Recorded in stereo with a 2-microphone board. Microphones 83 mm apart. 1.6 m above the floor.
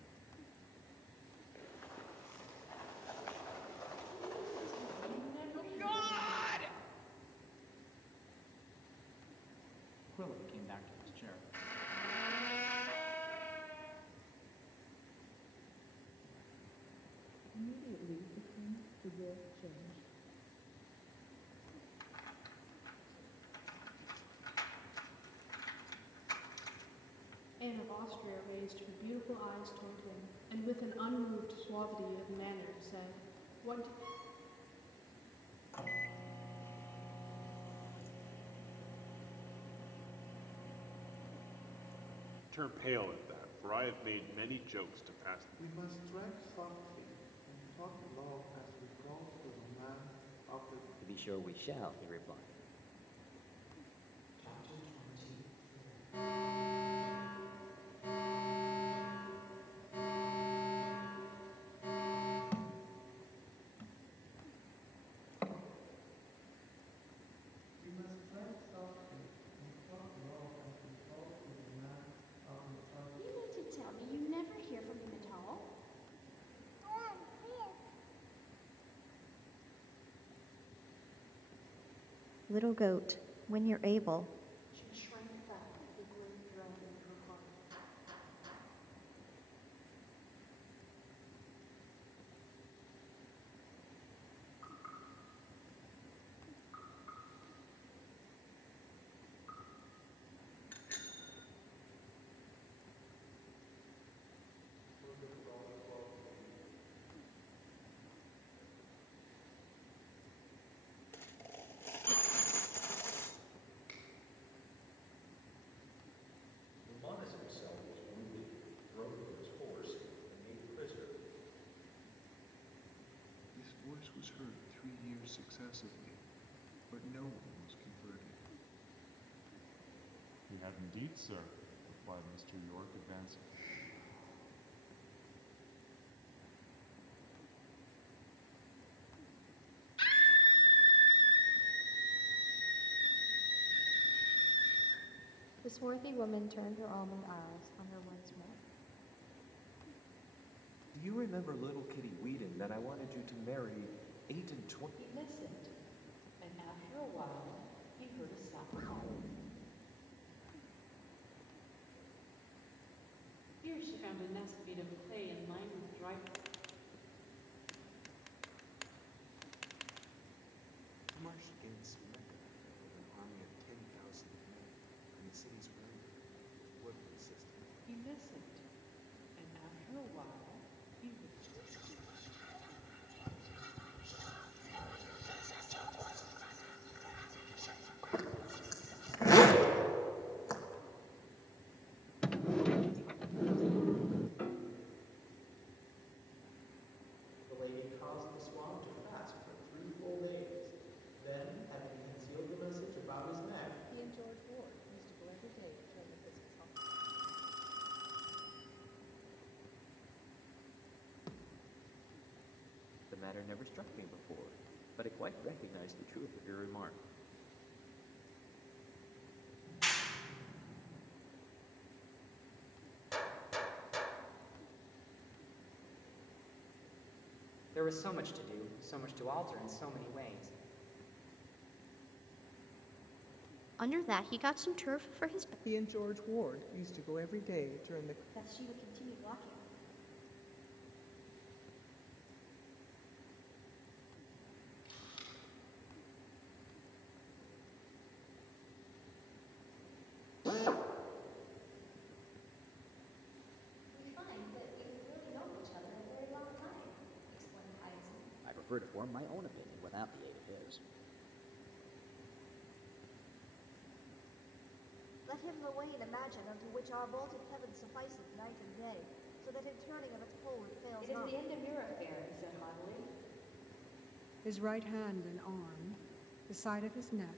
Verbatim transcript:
God! Quillen came back to his chair. Immediately, the king's figure changed. Anne of Austria raised her beautiful eyes toward him, and with an unmoved suavity of manner said, "What?" Turn pale at that, for I have made many jokes to pass. We must tread softly and talk low as we go through the land of the... To be sure we shall, he replied. Chapter twenty-three. We must tread softly and talk low as we go through the land of the... You mean to tell me you never hear from him at all? Little goat, when you're able. She shrank back with a great dread in her heart. Romanus himself was wounded, thrown from his horse, and made prisoner. This voice was heard three years successively, but no one was converted. He had indeed, sir, replied Mister York, advancing. The swarthy woman turned her almond eyes on her once more. Do you remember little Kitty Wheaton that I wanted you to marry eight and twenty? He listened, and after a while, he heard a sound. Here she found a nest made of clay and lined with dry... Marsh against Mecca with an army of ten thousand men, and the city's surrounded with woodland system. He listened, and after a while, he heard... The lady caused the swan to fast for three full days. Then, after he had sealed the message about his neck, he and George Ward used to go every day to play the Christmas holiday. The matter never struck me before, but I quite recognized the truth of your remark. There was so much to do, so much to alter in so many ways. Under that, he got some turf for his... He and George Ward used to go every day during the... Bathsheba continued walking. We find that we've really known each other a very long time, explained Hyacinth. I prefer to form my own opinion without the aid of his. Let him the wane imagine unto which our vaulted heaven sufficeth night and day, so that in turning of its pole it fails not. It is the Endemir affair, he said haughtily. His right hand and arm, the side of his neck,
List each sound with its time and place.
1.6 s running footsteps: 30° left (ahead or behind), 8 m; by 5.1 s 50° left (ahead or behind), 10 m
4.1 s a woman speaking: 65° left (ahead or behind), 9.5 m
5.5 s a shout: 5° left (ahead or behind), 2.5 m
10.1 s a man speaking: 20° left (ahead or behind), 2 m
11.5 s a squeak: 20° left (ahead or behind), 0.9 m
17.5 s a woman speaking: 85° left, 1.5 m
22.0 s keys jangling: 45° left (ahead or behind), 1.2 m
27.6 s a woman speaking: 80° left, 2.5 m
34.0 s a violin: 15° right (ahead or behind), 6 m
35.7 s a microwave: 25° left (ahead or behind), 1.0 m
42.5 s a man speaking: 45° right (ahead or behind), 1.1 m
45.6 s a man speaking: 80° left, 4 m
51.0 s a man speaking: 25° left (ahead or behind), 0.9 m
54.3 s a woman speaking: 80° left, 5.5 m
56.1 s an alarm: 20° left (ahead or behind), 3.5 m
62.5 s a thud: 20° left (ahead or behind), 1.4 m
67.8 s a man speaking: 35° right (ahead or behind), 10 m
73.2 s a woman speaking: 50° left (ahead or behind), 3.5 m
76.8 s a child speaking: 20° right (ahead or behind), 1.4 m
82.5 s a woman speaking: 30° right (ahead or behind), 0.5 m
84.7 s a woman speaking: 85° left, 4.5 m
87.7 s a gunshot: 55° right (ahead or behind), 2 m
94.6 s knocking: 85° left, 5.5 m
100.7 s a bicycle bell: 20° left (ahead or behind), 2.5 m
105.0 s a man speaking: 85° left, 5 m
111.1 s a dropped coin: 25° left (ahead or behind), 0.9 m
113.9 s a finger snap: 20° left (ahead or behind), 6.5 m
116.9 s a man speaking: 80° left, 7 m
123.5 s a man speaking: 15° left (ahead or behind), 2 m
130.5 s a man speaking: 80° right, 1.0 m
133.5 s a hiss: 60° left (ahead or behind), 6.5 m
140.0 s a scream: 85° left, 2.5 m
145.6 s a woman speaking: 65° left (ahead or behind), 1.3 m
150.9 s a man speaking: 35° left (ahead or behind), 1.8 m
155.0 s a woman speaking: 65° left (ahead or behind), 5.5 m
158.7 s an explosion: 55° left (ahead or behind), 1.3 m
163.6 s a woman speaking: 25° left (ahead or behind), 5 m
166.3 s tapping: centre (ahead or behind), 1.2 m
171.2 s a man speaking: 40° right (ahead or behind), 1.8 m
177.9 s a woman speaking: centre (ahead or behind), 3 m
181.4 s whispering: centre (ahead or behind), 0.8 m
188.1 s a zipper: 45° left (ahead or behind), 2.5 m
192.2 s a sliding door: 5° left (ahead or behind), 0.6 m
194.4 s a piano: 25° left (ahead or behind), 1.4 m
197.5 s a man speaking: 55° left (ahead or behind), 6 m
203.9 s a woman speaking: 55° left (ahead or behind), 2 m
206.8 s a phone ringing: 50° right (ahead or behind), 2 m
211.3 s a thud: 55° left (ahead or behind), 1.6 m
213.1 s a man speaking: 35° left (ahead or behind), 0.9 m
219.7 s a clap: 5° left (ahead or behind), 1.3 m
223.1 s a gunshot: centre (ahead or behind), 1.4 m
227.8 s a man speaking: 40° left (ahead or behind), 2.5 m
233.8 s a woman speaking: 10° right (ahead or behind), 0.6 m
235.7 s a woman speaking: 40° left (ahead or behind), 0.7 m
238.3 s a woman speaking: 70° left (ahead or behind), 3 m
244.8 s a camera shutter: 80° left, 7.5 m
250.4 s a drill: 60° left (ahead or behind), 2 m
253.9 s a woman speaking: 45° left (ahead or behind), 8 m
258.4 s a man speaking: 80° right, 0.6 m
265.3 s a woman speaking: 50° left (ahead or behind), 1.2 m
271.0 s a woman speaking: 60° left (ahead or behind), 5 m
274.4 s a woman speaking: 5° right (ahead or behind), 1.0 m